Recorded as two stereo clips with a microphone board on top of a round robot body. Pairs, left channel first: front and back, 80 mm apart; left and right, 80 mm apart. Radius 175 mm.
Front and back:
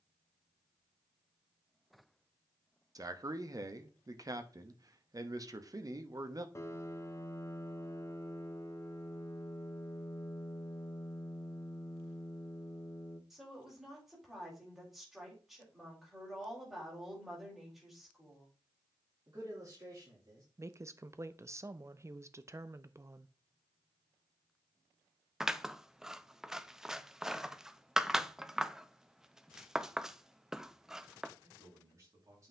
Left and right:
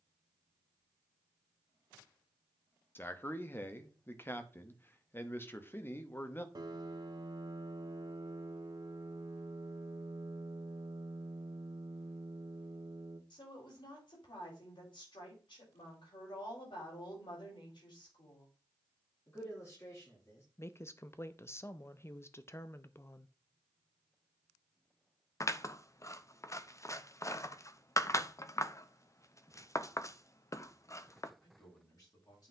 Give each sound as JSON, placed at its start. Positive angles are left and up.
{"t": 3.0, "sound": "a man speaking", "azimuth_deg": 150, "distance_m": 1.2}
{"t": 6.5, "sound": "a piano", "azimuth_deg": -55, "distance_m": 1.1}
{"t": 13.3, "sound": "a woman speaking", "azimuth_deg": 95, "distance_m": 4.5}
{"t": 19.3, "sound": "a man speaking", "azimuth_deg": 140, "distance_m": 3.0}
{"t": 20.6, "sound": "a woman speaking", "azimuth_deg": 140, "distance_m": 0.7}
{"t": 25.4, "sound": "scissors", "azimuth_deg": 100, "distance_m": 0.7}
{"t": 31.4, "sound": "a man speaking", "azimuth_deg": 130, "distance_m": 5.5}